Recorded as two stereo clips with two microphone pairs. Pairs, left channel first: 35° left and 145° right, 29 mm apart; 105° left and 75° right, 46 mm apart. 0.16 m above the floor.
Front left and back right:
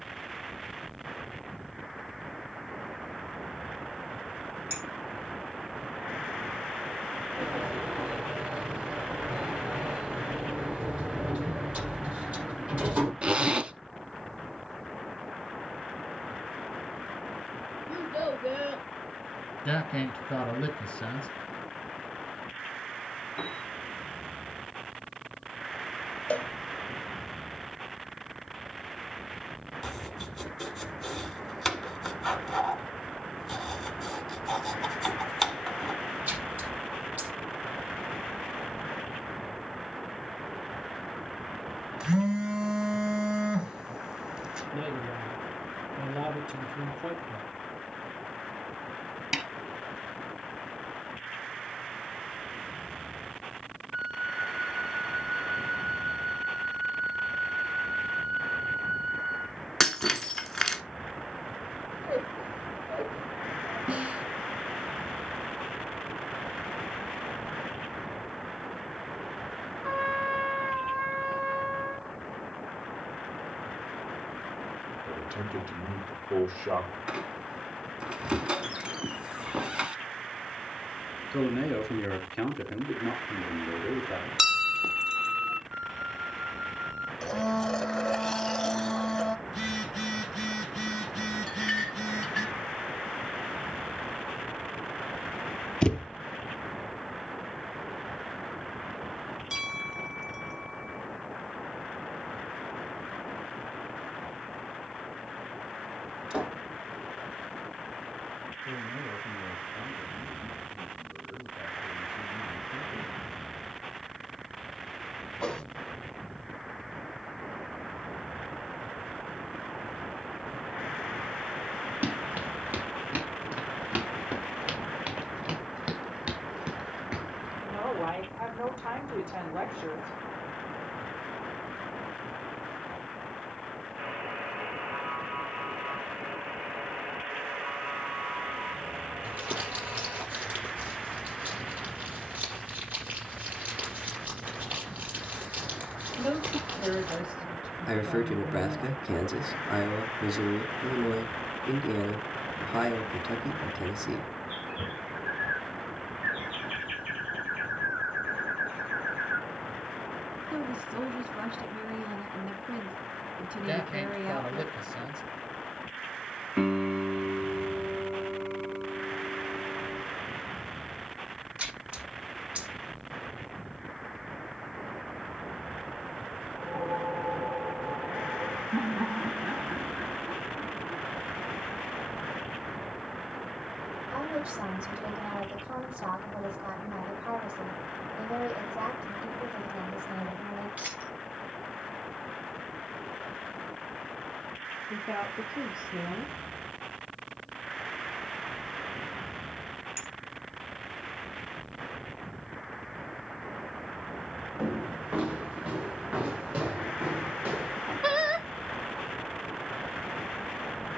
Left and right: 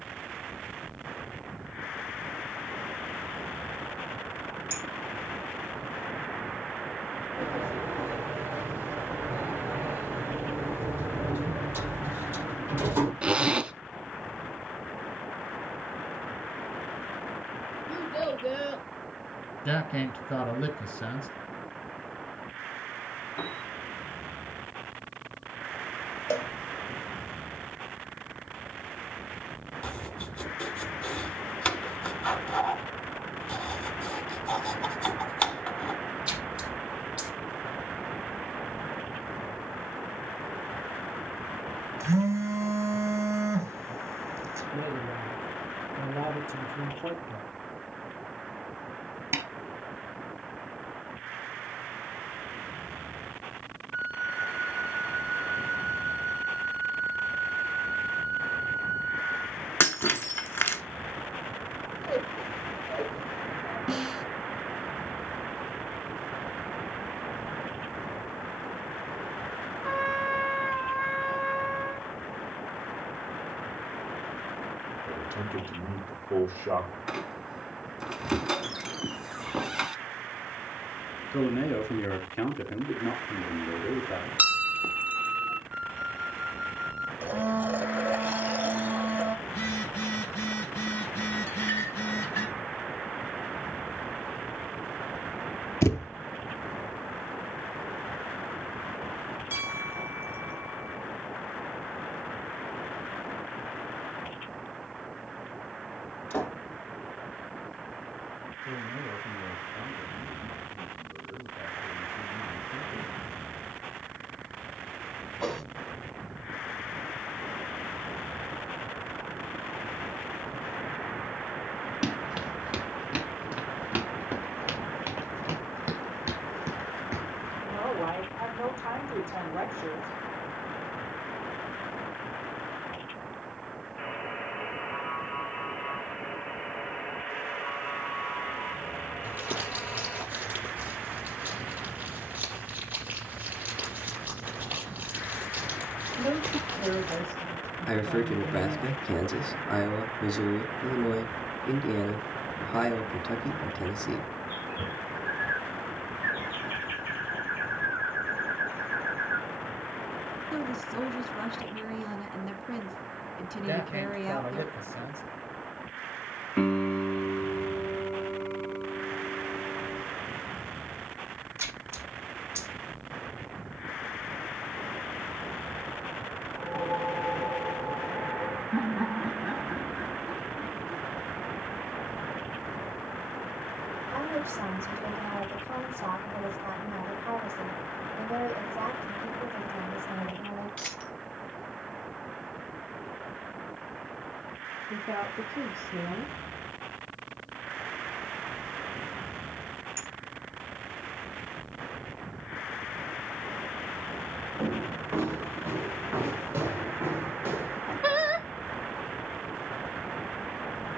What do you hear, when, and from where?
4.7 s a clink: 125° right, 4 m
7.4 s a sliding door: 115° right, 5.5 m
13.2 s a zipper: 130° right, 0.6 m
17.9 s a child speaking: straight behind, 2.0 m
19.6 s a man speaking: 80° left, 1.5 m
23.4 s a piano: 120° left, 2.5 m
26.3 s a cowbell: 80° left, 0.7 m
29.8 s chopping: 120° left, 1.9 m
36.3 s a splash: 140° right, 4 m
42.0 s a phone buzzing: 85° right, 1.9 m
44.7 s a man speaking: 85° right, 4.5 m
49.3 s a snare drum: 75° right, 1.5 m
53.9 s a flute: 175° right, 3.5 m
59.8 s breaking glass: 110° left, 0.9 m
61.9 s a squeak: 175° right, 2 m
63.9 s a snare drum: 155° right, 1.3 m
69.8 s a trumpet: straight behind, 2.0 m
75.1 s a man speaking: 125° right, 5 m
77.1 s a squeak: 150° right, 0.9 m
81.3 s a man speaking: 125° left, 2.5 m
84.4 s a bell: 85° right, 0.7 m
85.7 s a flute: 135° right, 1.9 m
87.2 s a blender: 35° right, 0.7 m
89.5 s a phone buzzing: 130° left, 3 m
91.5 s a clink: 115° left, 2.5 m
95.8 s a thud: 95° left, 0.6 m
99.5 s a bell: 85° right, 2 m
106.3 s a door slam: 150° left, 4 m
108.6 s a man speaking: 110° right, 6 m
115.4 s a whoosh: 55° left, 1.4 m
122.0 s running footsteps: 150° right, 3.5 m; by 127.5 s 85° right, 4.5 m
127.6 s a woman speaking: 105° right, 9 m
134.0 s a buzzer: 175° left, 2.5 m
139.2 s crumpling: 125° right, 5 m
146.2 s a woman speaking: 105° right, 5.5 m
147.9 s a man speaking: 155° left, 1.6 m
154.5 s a bird: 110° right, 4.5 m
160.5 s a woman speaking: 170° right, 1.3 m
163.7 s a man speaking: 95° right, 2 m
166.6 s a piano: 145° left, 0.9 m
171.6 s a splash: 105° right, 1.9 m
176.6 s a whoosh: 95° right, 8 m
178.7 s laughter: 145° right, 1.9 m
184.1 s a woman speaking: 110° right, 8 m
190.8 s a dropped coin: 175° left, 1.7 m
194.9 s a woman speaking: 85° right, 4.5 m
200.0 s a clink: 95° right, 3 m
204.6 s footsteps: 105° right, 6 m; by 207.9 s 120° right, 7 m
208.0 s singing: 100° right, 0.6 m